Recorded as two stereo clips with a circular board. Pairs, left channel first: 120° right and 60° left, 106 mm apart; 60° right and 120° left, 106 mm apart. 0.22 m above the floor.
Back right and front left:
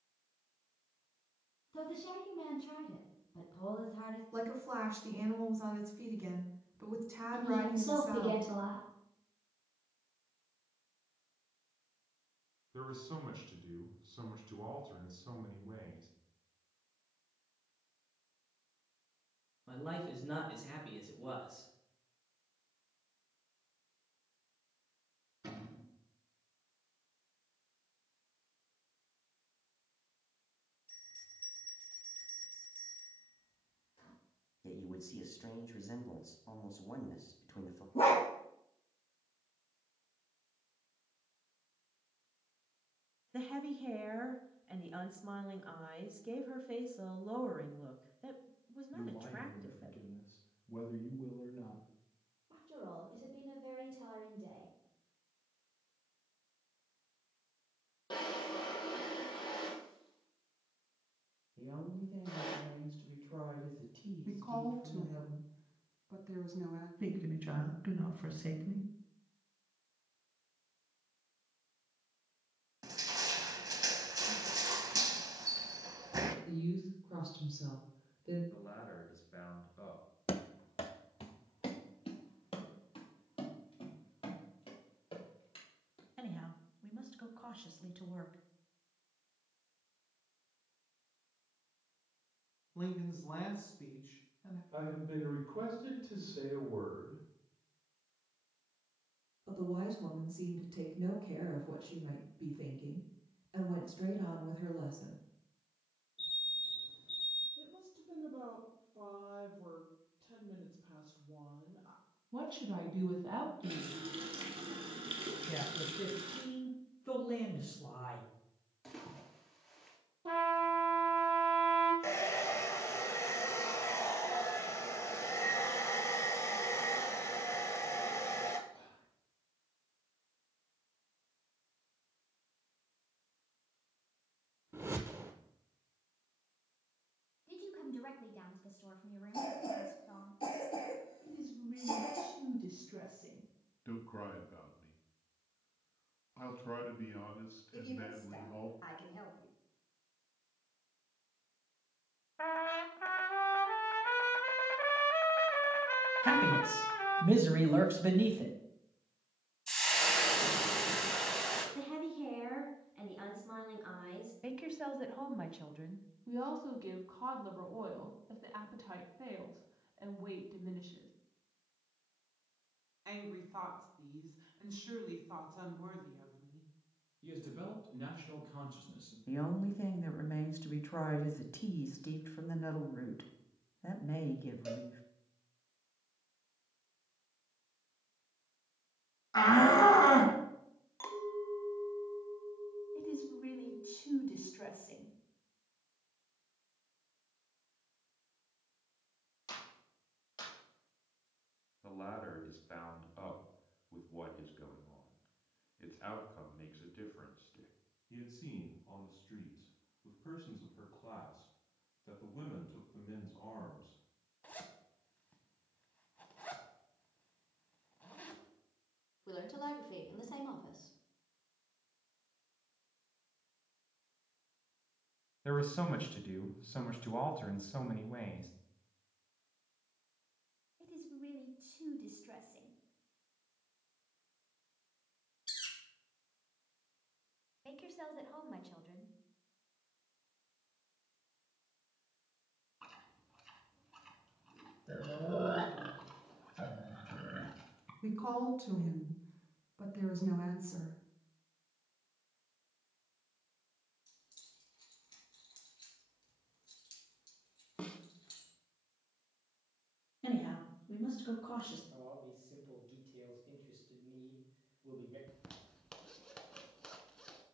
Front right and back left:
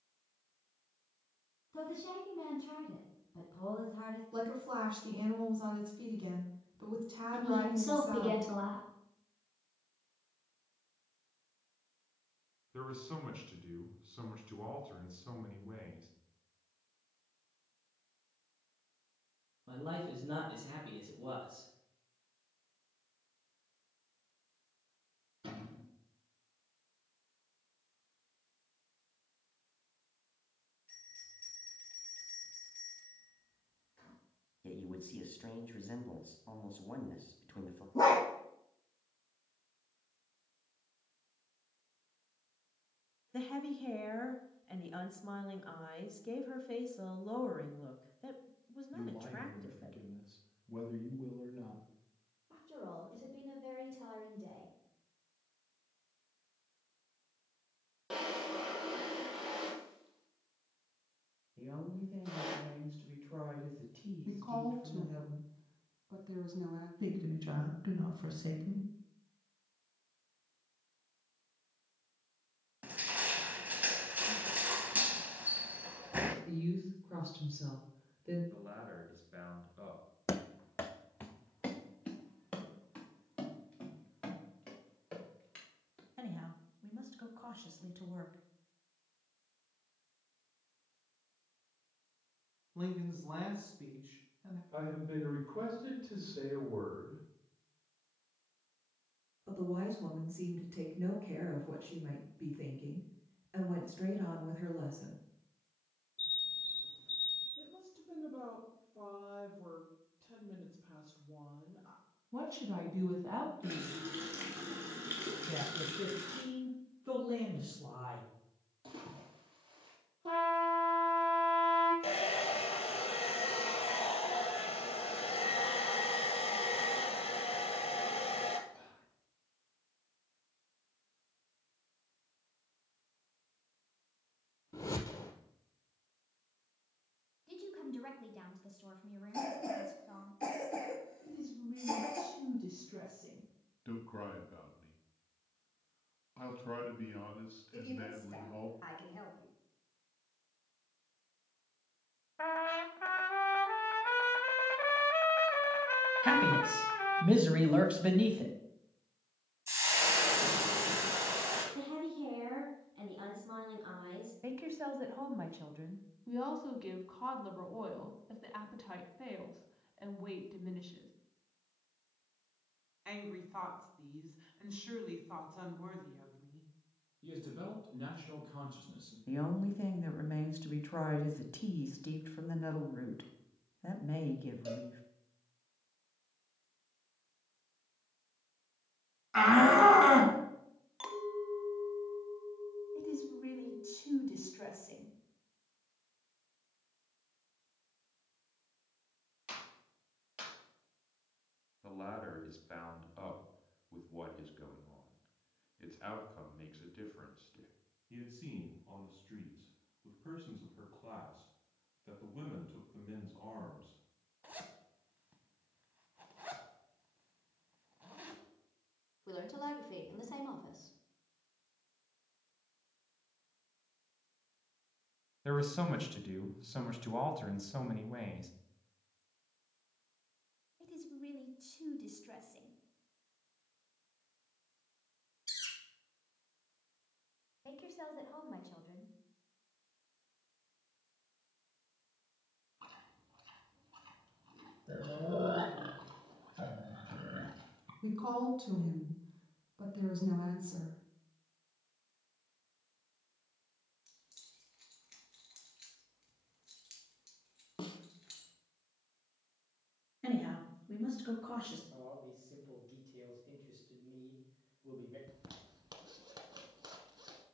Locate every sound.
1.7 s a woman speaking: 105° right, 2.5 m
4.3 s a woman speaking: 115° left, 2.5 m
7.3 s a woman speaking: 35° left, 3 m
12.7 s a man speaking: 45° left, 2 m
19.7 s a man speaking: 150° left, 2.5 m
25.4 s a cupboard door: 105° left, 2.5 m
30.9 s a bell: 135° right, 5 m
34.6 s a man speaking: 120° right, 1.3 m
38.0 s a dog barking: 115° right, 4 m
43.3 s a woman speaking: 15° left, 1.0 m
48.9 s a man speaking: 160° right, 1.1 m
52.5 s a woman speaking: 60° left, 6 m
58.1 s a drawer: 155° right, 1.9 m
61.6 s a woman speaking: 50° left, 4.5 m
64.2 s a woman speaking: 105° left, 1.9 m
67.0 s a man speaking: 130° left, 1.9 m
72.8 s crushing: 55° left, 0.7 m
76.5 s a woman speaking: 55° left, 4 m
78.5 s a man speaking: 175° right, 3 m
80.3 s running footsteps: 120° right, 0.6 m; by 86.1 s 140° right, 5 m
86.2 s a woman speaking: 120° left, 1.5 m
92.8 s a man speaking: straight behind, 1.5 m
94.7 s a man speaking: 80° left, 5 m
99.5 s a woman speaking: 55° left, 3.5 m
106.2 s an alarm: 55° left, 5 m
107.6 s a woman speaking: 60° left, 4.5 m
112.3 s a woman speaking: 70° left, 2 m
113.6 s a running tap: 55° left, 1.9 m
115.4 s a man speaking: 175° right, 2.5 m
118.8 s a splash: 155° left, 2.5 m
120.2 s a trumpet: 90° left, 2.5 m
122.0 s a hair dryer: 60° right, 1.0 m
128.7 s whispering: 135° right, 4 m
134.7 s a whoosh: straight ahead, 1.0 m
137.5 s a woman speaking: 150° right, 1.2 m
139.3 s a cough: 140° right, 4.5 m
141.2 s a woman speaking: 90° left, 3 m
143.8 s a man speaking: 105° right, 1.0 m
147.7 s a woman speaking: 105° right, 2 m
152.4 s a trumpet: 90° right, 0.6 m
156.2 s a man speaking: 65° left, 1.2 m
159.7 s frying: 160° left, 1.8 m
161.8 s a woman speaking: 135° left, 2.5 m
164.4 s a woman speaking: 130° left, 1.0 m
166.3 s a woman speaking: 35° left, 1.6 m
173.1 s a woman speaking: 45° left, 2.0 m
177.2 s a man speaking: 90° left, 3.5 m
179.3 s a woman speaking: 95° right, 1.0 m
184.7 s a cowbell: 145° left, 1.8 m
189.3 s a shout: 155° right, 2 m
191.0 s a clink: 165° right, 1.0 m
192.9 s a woman speaking: 75° right, 1.5 m
199.5 s a clap: 165° right, 4 m
201.8 s a man speaking: 125° right, 1.6 m
208.1 s a man speaking: 170° right, 4 m
214.4 s a zipper: straight behind, 1.1 m
219.3 s a woman speaking: 100° right, 1.5 m
225.4 s a man speaking: 155° right, 1.0 m
230.8 s a woman speaking: 25° left, 1.4 m
235.5 s a bird: 105° right, 1.2 m
237.7 s a woman speaking: 30° right, 1.3 m
242.8 s chewing: 145° left, 1.3 m
248.0 s a woman speaking: 120° left, 2 m
254.1 s keys jangling: 155° right, 3 m
257.8 s a snare drum: 45° right, 0.8 m
260.2 s a woman speaking: 140° right, 4 m
261.9 s a man speaking: 70° left, 5 m
265.3 s a zipper: 160° left, 1.2 m